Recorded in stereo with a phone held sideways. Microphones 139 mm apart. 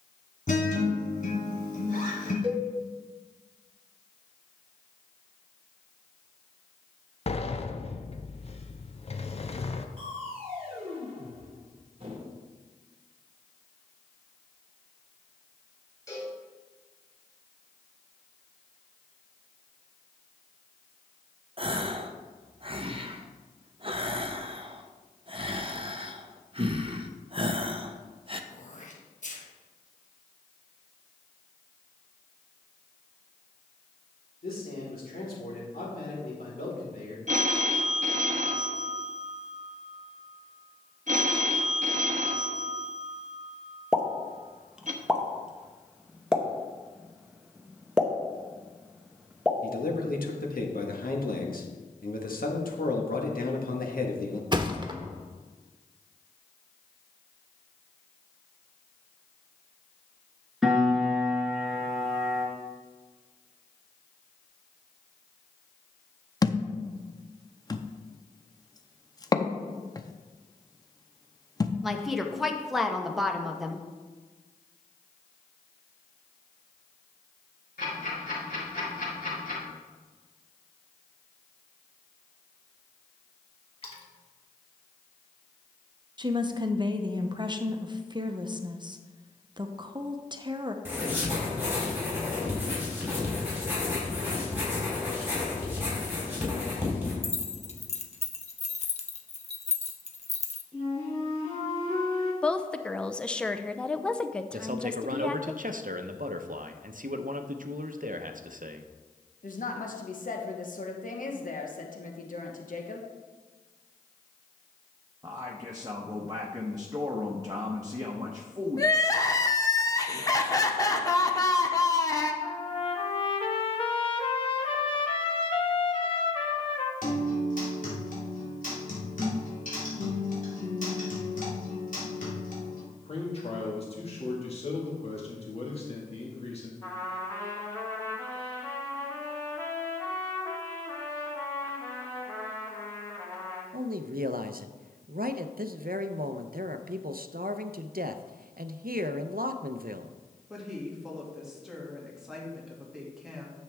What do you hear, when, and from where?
0.5 s a guitar: 65° left (ahead or behind), 2 m
2.4 s a cowbell: 35° right (ahead or behind), 1.5 m
7.3 s a sliding door: 45° left (ahead or behind), 0.6 m
10.0 s crushing: 40° right (ahead or behind), 1.7 m
16.1 s a cowbell: 20° left (ahead or behind), 3 m
21.6 s a gasp: 40° right (ahead or behind), 0.6 m
28.5 s throat clearing: 55° left (ahead or behind), 1.5 m
34.4 s a man speaking: 80° left, 3.5 m
37.3 s a phone ringing: 55° right (ahead or behind), 0.9 m
43.9 s a pop: 5° right (ahead or behind), 0.9 m
49.6 s a man speaking: 75° left (ahead or behind), 1.4 m
54.5 s a thud: 30° right (ahead or behind), 0.9 m
60.6 s a piano: centre (ahead or behind), 3.5 m
66.4 s a thud: 25° left (ahead or behind), 0.6 m
71.8 s a woman speaking: centre (ahead or behind), 1.0 m
77.8 s ticking: 90° left, 4.5 m
83.8 s a splash: 40° left (ahead or behind), 1.6 m
86.2 s a woman speaking: 30° right (ahead or behind), 0.8 m
90.8 s writing: 15° right (ahead or behind), 4.5 m
97.2 s keys jangling: 45° left (ahead or behind), 0.8 m
100.7 s a flute: 45° left (ahead or behind), 3 m
102.4 s a woman speaking: 5° left (ahead or behind), 0.5 m
104.5 s a man speaking: 65° right (ahead or behind), 0.7 m
109.4 s a woman speaking: 65° left (ahead or behind), 1.0 m
115.2 s a man speaking: 25° right (ahead or behind), 0.9 m
118.8 s crying: 25° left (ahead or behind), 0.8 m
122.4 s a trumpet: 35° left (ahead or behind), 0.9 m
127.0 s a guitar: 65° left (ahead or behind), 2.5 m
132.9 s a man speaking: 45° left (ahead or behind), 1.8 m
136.8 s a trumpet: 20° left (ahead or behind), 2 m
143.7 s a man speaking: 75° right (ahead or behind), 0.6 m
150.5 s a woman speaking: centre (ahead or behind), 2 m